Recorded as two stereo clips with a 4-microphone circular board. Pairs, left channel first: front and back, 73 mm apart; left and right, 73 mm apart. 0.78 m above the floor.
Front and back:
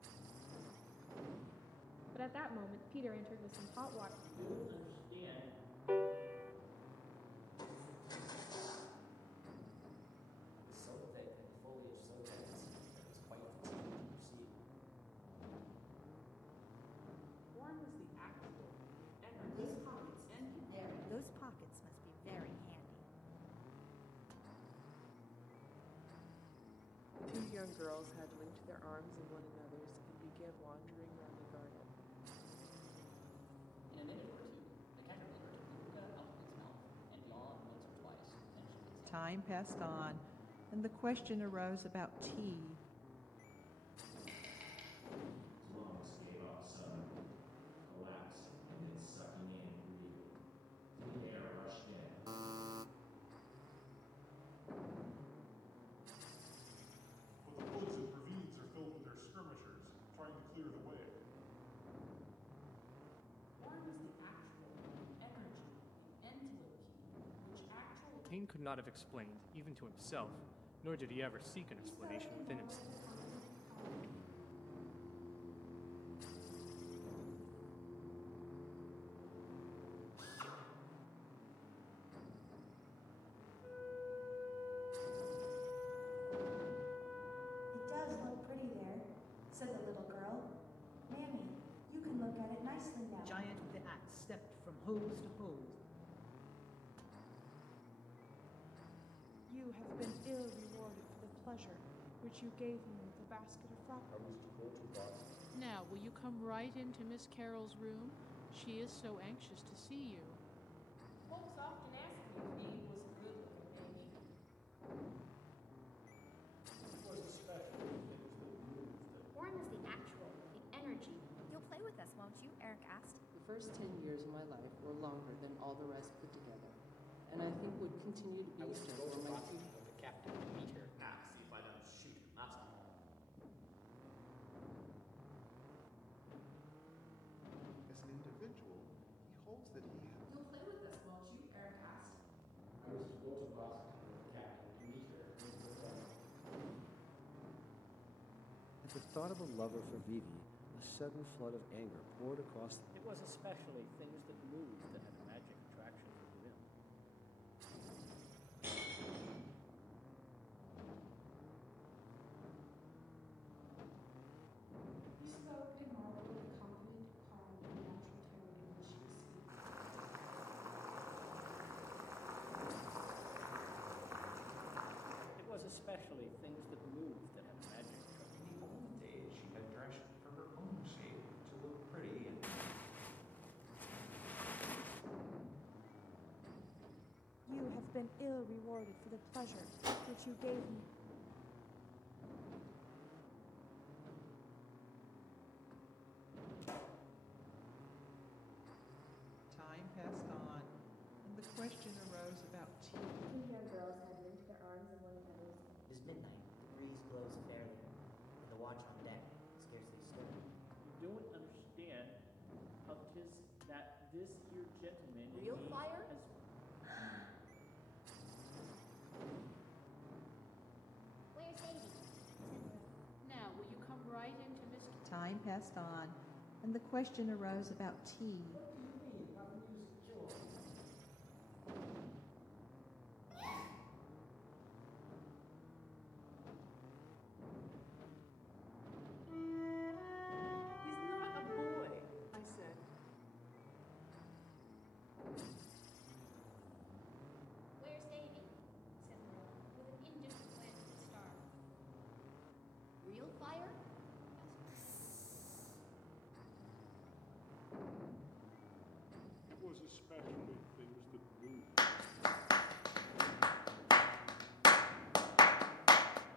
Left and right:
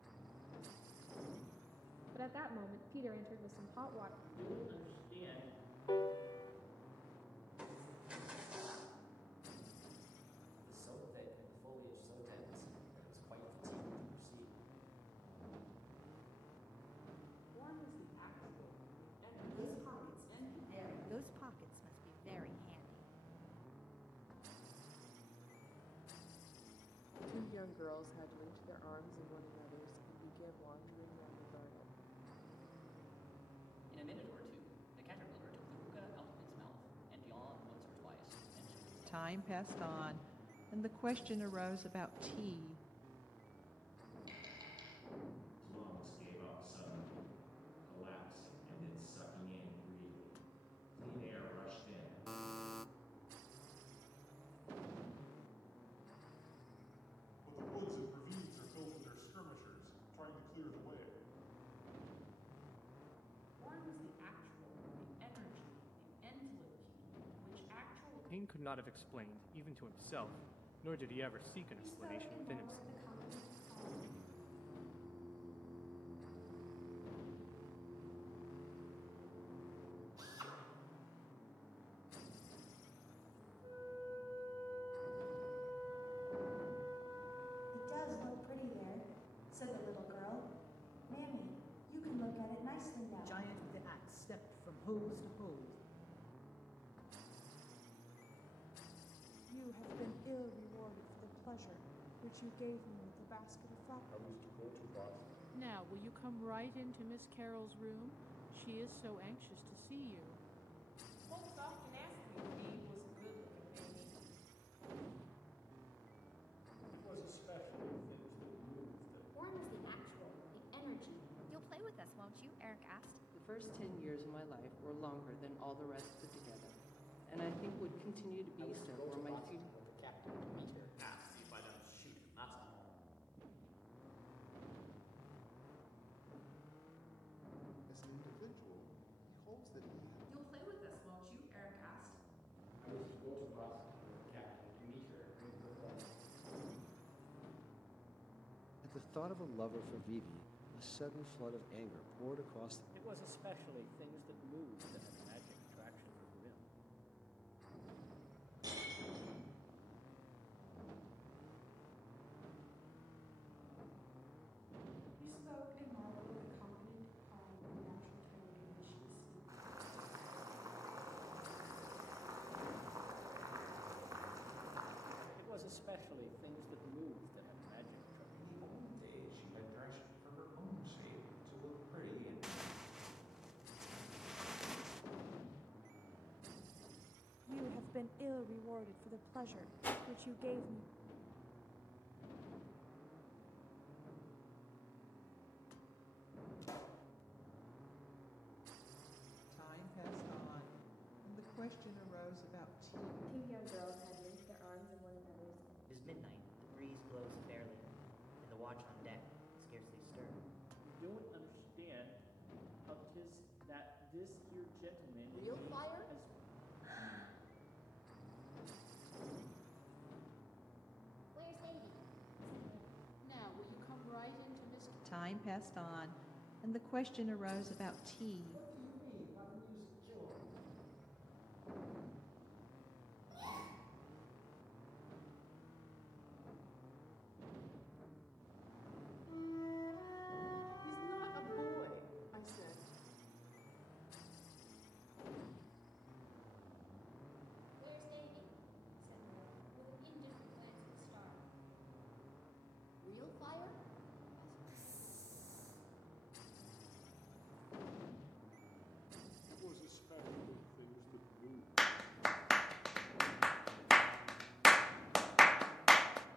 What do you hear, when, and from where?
2.1 s a woman speaking: 115° right, 1.0 m
4.2 s a man speaking: 160° left, 8.5 m
5.9 s a piano: 115° left, 1.0 m
7.5 s crushing: 15° right, 4 m
10.6 s a man speaking: 135° right, 5 m
17.5 s a woman speaking: 80° left, 2.5 m
19.5 s a woman speaking: 155° right, 8 m
21.1 s a woman speaking: 35° right, 0.9 m
27.2 s a woman speaking: 80° left, 0.9 m
33.9 s a man speaking: 10° right, 5 m
39.1 s a woman speaking: 150° right, 0.5 m
44.3 s tapping: 105° right, 5.5 m
45.6 s a man speaking: 170° left, 8.5 m
52.3 s a buzzer: 175° left, 0.6 m
57.5 s a man speaking: 135° left, 5.5 m
63.6 s a woman speaking: 20° right, 5 m
68.3 s a man speaking: 80° left, 0.6 m
71.8 s a woman speaking: 175° left, 5.5 m
74.0 s singing: 70° right, 2.5 m
80.2 s a drill: 55° right, 7.5 m
83.6 s a flute: 85° right, 7.5 m
87.7 s a woman speaking: 135° left, 6 m
93.1 s a man speaking: 75° left, 1.3 m
99.5 s a woman speaking: 105° left, 1.5 m
104.1 s a man speaking: 35° left, 4 m
105.5 s a woman speaking: 100° right, 0.5 m
111.3 s a woman speaking: 40° right, 5 m
116.9 s a man speaking: 140° left, 5 m
119.3 s a woman speaking: 100° left, 3.5 m
121.5 s a woman speaking: 30° right, 0.6 m
123.3 s a woman speaking: 160° left, 1.6 m
128.6 s a man speaking: 90° left, 3 m
131.0 s a man speaking: 140° left, 3.5 m
137.9 s a man speaking: 75° left, 2.5 m
140.3 s a woman speaking: 170° right, 7.5 m
142.8 s a man speaking: 165° right, 8 m
148.8 s a man speaking: 25° left, 0.5 m
152.9 s a man speaking: 135° right, 1.0 m
158.6 s breaking glass: 120° right, 8 m
165.2 s a woman speaking: 155° right, 7 m
169.5 s boiling: 130° right, 3 m
175.4 s a man speaking: 55° right, 1.4 m
178.3 s a man speaking: 105° right, 5 m
182.4 s tearing paper: 10° right, 0.8 m
187.5 s a woman speaking: 35° right, 0.6 m
189.8 s a whoosh: 155° left, 1.1 m
196.6 s a pop: 50° left, 1.3 m
199.5 s a woman speaking: 95° left, 1.1 m
203.2 s a woman speaking: 175° left, 2 m
205.9 s a man speaking: 15° right, 3.5 m
210.8 s a man speaking: 130° right, 1.6 m
215.3 s a woman speaking: 125° left, 2.5 m
216.8 s breathing: 135° right, 2.5 m
221.3 s a woman speaking: 80° right, 1.7 m
223.2 s a woman speaking: 65° left, 2.5 m
225.1 s a woman speaking: 10° left, 0.7 m
228.5 s a man speaking: 70° right, 5 m
233.3 s a gasp: 105° right, 4.5 m
239.3 s a flute: 75° left, 3 m
240.8 s a woman speaking: 55° left, 2 m
247.8 s a woman speaking: 100° right, 5 m
253.0 s a woman speaking: 100° left, 1.8 m
254.7 s a hiss: 135° right, 6 m
259.5 s a man speaking: 70° left, 2.0 m
261.8 s a clap: 5° left, 0.7 m